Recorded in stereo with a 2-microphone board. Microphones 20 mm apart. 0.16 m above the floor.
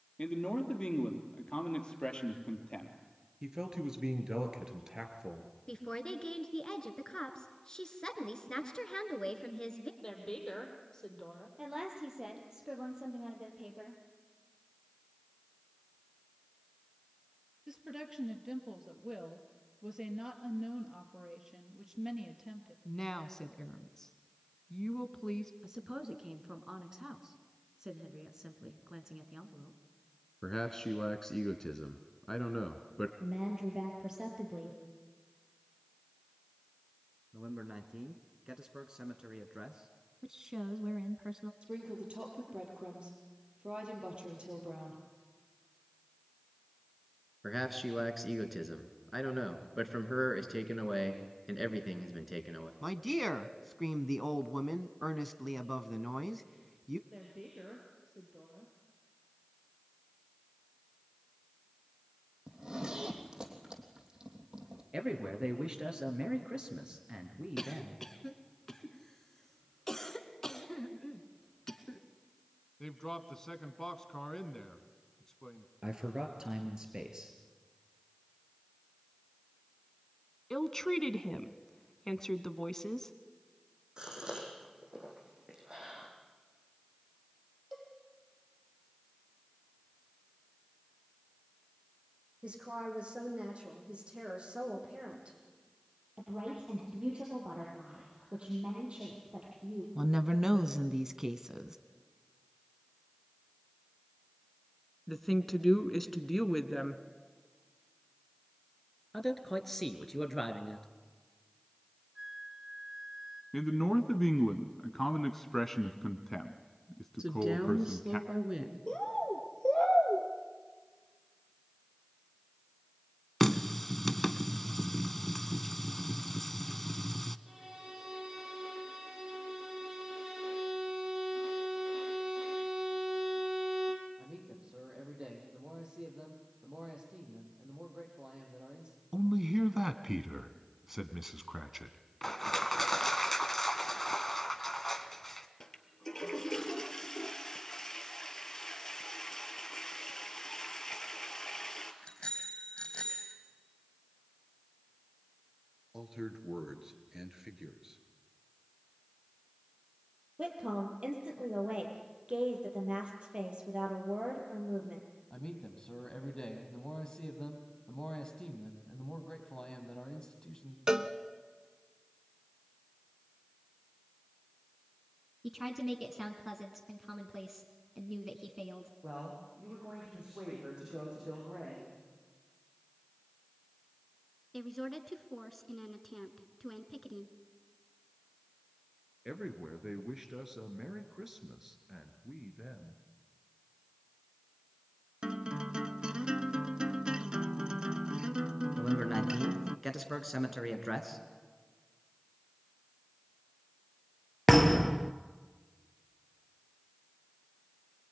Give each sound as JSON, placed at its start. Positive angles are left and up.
{"t": 0.2, "sound": "a man speaking", "side_deg": 55, "distance_m": 3.5}
{"t": 3.4, "sound": "a man speaking", "side_deg": -35, "distance_m": 2.5}
{"t": 5.7, "sound": "a woman speaking", "side_deg": 40, "distance_m": 2.5}
{"t": 10.0, "sound": "a woman speaking", "side_deg": 35, "distance_m": 5.0}
{"t": 11.6, "sound": "a woman speaking", "side_deg": -35, "distance_m": 4.0}
{"t": 17.7, "sound": "a woman speaking", "side_deg": -25, "distance_m": 2.5}
{"t": 22.9, "sound": "a woman speaking", "side_deg": 25, "distance_m": 1.5}
{"t": 25.6, "sound": "a woman speaking", "side_deg": -30, "distance_m": 2.0}
{"t": 30.4, "sound": "a man speaking", "side_deg": 20, "distance_m": 1.3}
{"t": 33.2, "sound": "a woman speaking", "side_deg": -30, "distance_m": 3.5}
{"t": 37.3, "sound": "a man speaking", "side_deg": -45, "distance_m": 1.5}
{"t": 40.2, "sound": "a woman speaking", "side_deg": -25, "distance_m": 1.1}
{"t": 41.6, "sound": "a woman speaking", "side_deg": -70, "distance_m": 5.0}
{"t": 47.4, "sound": "a man speaking", "side_deg": 0, "distance_m": 2.5}
{"t": 52.8, "sound": "a man speaking", "side_deg": 5, "distance_m": 1.0}
{"t": 57.1, "sound": "a woman speaking", "side_deg": -30, "distance_m": 3.5}
{"t": 62.5, "sound": "a zipper", "side_deg": -45, "distance_m": 3.0}
{"t": 64.9, "sound": "a man speaking", "side_deg": -50, "distance_m": 3.0}
{"t": 67.6, "sound": "a cough", "side_deg": 25, "distance_m": 2.0}
{"t": 72.8, "sound": "a man speaking", "side_deg": 30, "distance_m": 1.6}
{"t": 75.8, "sound": "a man speaking", "side_deg": -40, "distance_m": 2.5}
{"t": 80.5, "sound": "a woman speaking", "side_deg": 25, "distance_m": 1.2}
{"t": 84.0, "sound": "a gasp", "side_deg": -50, "distance_m": 5.0}
{"t": 87.7, "sound": "a cowbell", "side_deg": -10, "distance_m": 6.5}
{"t": 92.4, "sound": "a woman speaking", "side_deg": -75, "distance_m": 6.0}
{"t": 96.2, "sound": "a woman speaking", "side_deg": -70, "distance_m": 5.5}
{"t": 100.0, "sound": "a woman speaking", "side_deg": -25, "distance_m": 1.1}
{"t": 105.1, "sound": "a woman speaking", "side_deg": 15, "distance_m": 1.3}
{"t": 109.1, "sound": "a man speaking", "side_deg": 10, "distance_m": 2.0}
{"t": 112.2, "sound": "a flute", "side_deg": -35, "distance_m": 1.8}
{"t": 113.5, "sound": "a man speaking", "side_deg": 15, "distance_m": 1.1}
{"t": 117.2, "sound": "a woman speaking", "side_deg": -35, "distance_m": 2.5}
{"t": 118.9, "sound": "a bird", "side_deg": 35, "distance_m": 3.0}
{"t": 123.4, "sound": "a running tap", "side_deg": 15, "distance_m": 0.8}
{"t": 127.5, "sound": "a violin", "side_deg": -30, "distance_m": 4.5}
{"t": 134.2, "sound": "a man speaking", "side_deg": -50, "distance_m": 6.0}
{"t": 139.1, "sound": "a man speaking", "side_deg": -15, "distance_m": 1.2}
{"t": 142.2, "sound": "crushing", "side_deg": 15, "distance_m": 1.4}
{"t": 145.6, "sound": "a toilet flushing", "side_deg": 25, "distance_m": 2.0}
{"t": 152.0, "sound": "a bicycle bell", "side_deg": 45, "distance_m": 4.5}
{"t": 155.9, "sound": "a man speaking", "side_deg": -25, "distance_m": 2.0}
{"t": 160.4, "sound": "a woman speaking", "side_deg": -70, "distance_m": 4.5}
{"t": 165.3, "sound": "a man speaking", "side_deg": 40, "distance_m": 4.5}
{"t": 170.9, "sound": "a cowbell", "side_deg": -35, "distance_m": 1.1}
{"t": 175.4, "sound": "a woman speaking", "side_deg": -10, "distance_m": 1.9}
{"t": 179.0, "sound": "a man speaking", "side_deg": -60, "distance_m": 8.0}
{"t": 184.5, "sound": "a woman speaking", "side_deg": 10, "distance_m": 1.8}
{"t": 189.2, "sound": "a man speaking", "side_deg": -20, "distance_m": 2.0}
{"t": 195.2, "sound": "a guitar", "side_deg": -50, "distance_m": 0.5}
{"t": 198.8, "sound": "a man speaking", "side_deg": 0, "distance_m": 2.5}
{"t": 204.5, "sound": "a thud", "side_deg": 0, "distance_m": 1.1}